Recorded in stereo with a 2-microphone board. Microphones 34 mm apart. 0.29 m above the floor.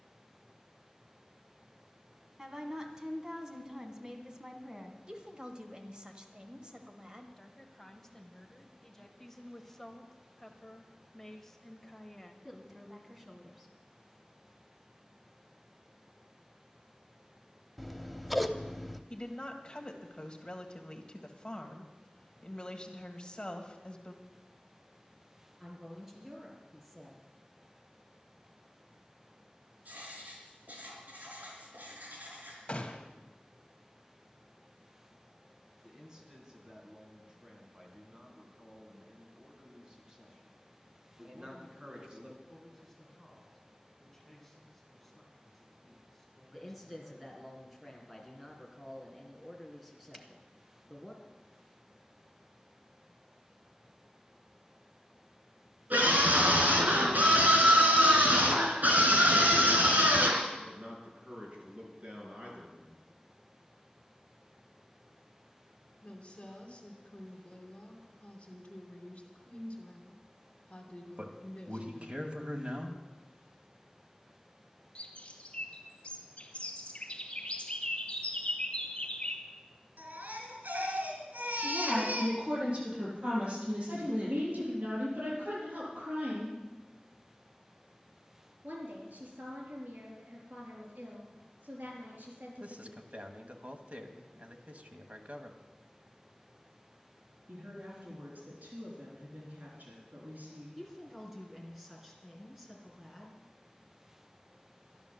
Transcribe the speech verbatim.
Have I not ten thousand times made this my prayer? Do you think I'll do any such thing? Said the lad. Darker crimes than murder? Eject seasoned with salt, pepper, mace, and cayenne. Billy threw back her shoulders. He did not covet the post relatively to the farm. In relation to herself as be- I'm going to Europe, he said. The incidents of that long tramp I do not recall in any orderly succession. We had not the courage to look. What is the heart which hastens or slackens at peace? The incidents of that long tramp I do not recall in any orderly succession. But what? Sir, said Colonel Blaylock, pausing to arrange the Queen's round. I did but would he care for her now? She had, in accordance with her promise to Miss Bennet. I didn't mean to be naughty, but I couldn't help crying. One day she saw in her mirror that her father was ill, so that night she said to This is confounding the whole theory and the history of our government. He heard afterwards that two of them had been captured, but received... You think I'll do any such thing, said the lad.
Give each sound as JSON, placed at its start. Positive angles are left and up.
{"t": 2.4, "sound": "a woman speaking", "side_deg": -20, "distance_m": 1.9}
{"t": 5.1, "sound": "a woman speaking", "side_deg": -30, "distance_m": 1.6}
{"t": 7.4, "sound": "a woman speaking", "side_deg": 15, "distance_m": 1.7}
{"t": 9.2, "sound": "a woman speaking", "side_deg": 15, "distance_m": 1.3}
{"t": 12.4, "sound": "a woman speaking", "side_deg": -5, "distance_m": 2.0}
{"t": 17.8, "sound": "scissors", "side_deg": -5, "distance_m": 0.7}
{"t": 19.1, "sound": "a woman speaking", "side_deg": 30, "distance_m": 1.8}
{"t": 25.6, "sound": "a woman speaking", "side_deg": -5, "distance_m": 4.0}
{"t": 29.9, "sound": "writing", "side_deg": -65, "distance_m": 4.5}
{"t": 32.7, "sound": "a gunshot", "side_deg": 40, "distance_m": 1.5}
{"t": 35.8, "sound": "a man speaking", "side_deg": -20, "distance_m": 3.0}
{"t": 41.2, "sound": "a man speaking", "side_deg": -30, "distance_m": 4.0}
{"t": 42.5, "sound": "a man speaking", "side_deg": 10, "distance_m": 3.5}
{"t": 46.5, "sound": "a man speaking", "side_deg": 0, "distance_m": 3.5}
{"t": 50.1, "sound": "a finger snap", "side_deg": 0, "distance_m": 1.0}
{"t": 55.9, "sound": "a scream", "side_deg": -65, "distance_m": 4.0}
{"t": 60.5, "sound": "a man speaking", "side_deg": -45, "distance_m": 5.0}
{"t": 66.0, "sound": "a woman speaking", "side_deg": 35, "distance_m": 2.5}
{"t": 71.2, "sound": "a man speaking", "side_deg": -40, "distance_m": 2.0}
{"t": 75.0, "sound": "a bird", "side_deg": 35, "distance_m": 2.0}
{"t": 80.0, "sound": "a baby crying", "side_deg": -65, "distance_m": 2.5}
{"t": 81.6, "sound": "a woman speaking", "side_deg": -40, "distance_m": 8.5}
{"t": 83.9, "sound": "a woman speaking", "side_deg": -55, "distance_m": 7.5}
{"t": 88.6, "sound": "a woman speaking", "side_deg": -65, "distance_m": 4.5}
{"t": 92.6, "sound": "a man speaking", "side_deg": -50, "distance_m": 1.4}
{"t": 97.5, "sound": "a woman speaking", "side_deg": -65, "distance_m": 3.5}
{"t": 100.8, "sound": "a woman speaking", "side_deg": -5, "distance_m": 4.0}